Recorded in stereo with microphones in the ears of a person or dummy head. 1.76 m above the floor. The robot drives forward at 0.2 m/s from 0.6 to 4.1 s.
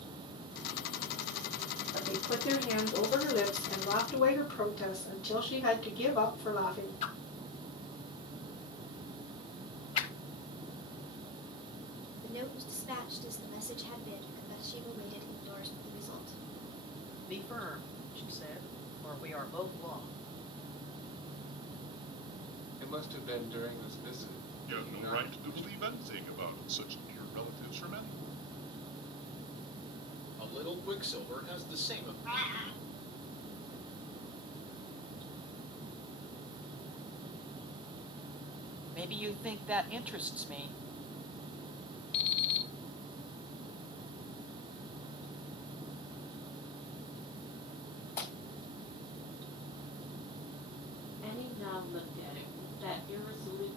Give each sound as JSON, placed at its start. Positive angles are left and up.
{"t": 1.9, "sound": "a woman speaking", "side_deg": 20, "distance_m": 5.5}
{"t": 7.0, "sound": "a whoosh", "side_deg": 35, "distance_m": 0.9}
{"t": 12.2, "sound": "a woman speaking", "side_deg": -5, "distance_m": 5.5}
{"t": 17.3, "sound": "a man speaking", "side_deg": 10, "distance_m": 3.0}
{"t": 22.8, "sound": "a man speaking", "side_deg": -5, "distance_m": 5.5}
{"t": 24.7, "sound": "a man speaking", "side_deg": -65, "distance_m": 0.9}
{"t": 30.4, "sound": "a man speaking", "side_deg": 0, "distance_m": 6.0}
{"t": 32.2, "sound": "a cat meowing", "side_deg": 10, "distance_m": 4.5}
{"t": 38.9, "sound": "a man speaking", "side_deg": -10, "distance_m": 0.7}
{"t": 42.1, "sound": "an alarm clock", "side_deg": 65, "distance_m": 2.5}
{"t": 48.2, "sound": "tearing paper", "side_deg": 35, "distance_m": 2.0}
{"t": 51.2, "sound": "a woman speaking", "side_deg": 5, "distance_m": 4.0}